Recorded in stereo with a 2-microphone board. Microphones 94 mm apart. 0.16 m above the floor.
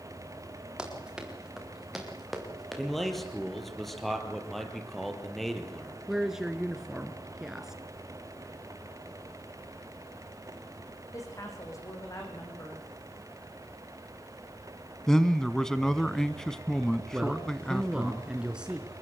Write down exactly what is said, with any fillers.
In lay schools was taught what might be called the native learner. Where is your uniform, he asked. His tassels were without number. Then there was another anxious moment well, shortly after. Along and you'll see.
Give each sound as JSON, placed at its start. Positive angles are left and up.
{"t": 0.8, "sound": "running footsteps", "side_deg": -5, "distance_m": 9.0}
{"t": 2.8, "sound": "a man speaking", "side_deg": 0, "distance_m": 4.0}
{"t": 6.1, "sound": "a woman speaking", "side_deg": -5, "distance_m": 1.8}
{"t": 11.1, "sound": "a woman speaking", "side_deg": 35, "distance_m": 8.0}
{"t": 15.1, "sound": "a man speaking", "side_deg": 5, "distance_m": 1.0}
{"t": 17.1, "sound": "a man speaking", "side_deg": -10, "distance_m": 2.0}